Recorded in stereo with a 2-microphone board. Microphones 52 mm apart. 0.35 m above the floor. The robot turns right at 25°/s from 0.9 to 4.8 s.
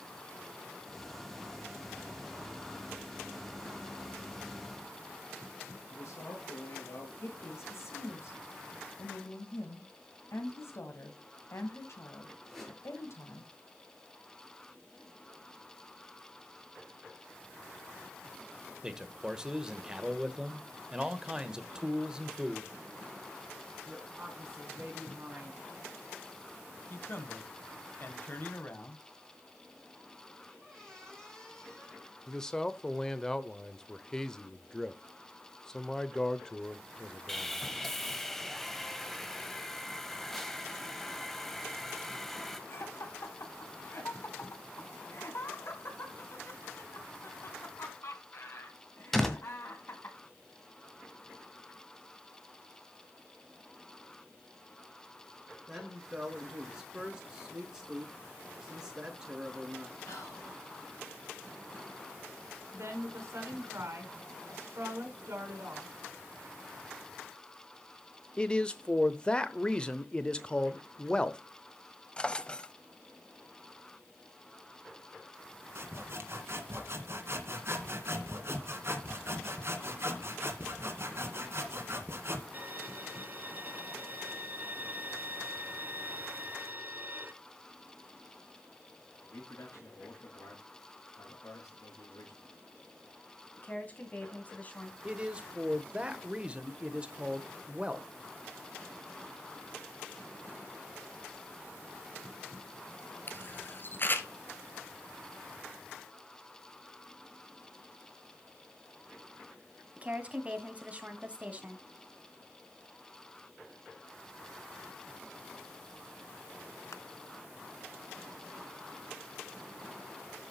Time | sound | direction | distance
5.9 | a man speaking | 60° left (ahead or behind) | 6.5 m
7.2 | a woman speaking | 60° left (ahead or behind) | 2 m
12.5 | a whoosh | 5° left (ahead or behind) | 4.5 m
18.8 | a man speaking | 15° right (ahead or behind) | 1.2 m
23.9 | a woman speaking | 30° right (ahead or behind) | 4.5 m
26.9 | a man speaking | 40° left (ahead or behind) | 1.9 m
30.4 | a squeak | 10° left (ahead or behind) | 4.5 m
32.3 | a man speaking | 10° left (ahead or behind) | 0.8 m
37.3 | sawing | 5° left (ahead or behind) | 1.0 m
42.7 | laughter | 55° left (ahead or behind) | 2.5 m
49.1 | a door slam | 5° left (ahead or behind) | 1.8 m
55.7 | a man speaking | 10° right (ahead or behind) | 5.5 m
60.1 | whispering | 75° left (ahead or behind) | 5.5 m
62.7 | a woman speaking | 55° right (ahead or behind) | 4 m
68.4 | a man speaking | 20° left (ahead or behind) | 0.8 m
72.2 | a drawer | 20° left (ahead or behind) | 0.6 m
75.8 | sawing | 50° right (ahead or behind) | 2 m
82.5 | a violin | 35° right (ahead or behind) | 1.0 m
89.2 | a man speaking | 75° left (ahead or behind) | 5 m
93.6 | a woman speaking | 30° left (ahead or behind) | 3.5 m
95.0 | a man speaking | 20° right (ahead or behind) | 1.1 m
103.3 | a camera shutter | 40° left (ahead or behind) | 1.5 m
110.0 | a woman speaking | 25° right (ahead or behind) | 2 m
116.9 | crushing | 75° left (ahead or behind) | 0.7 m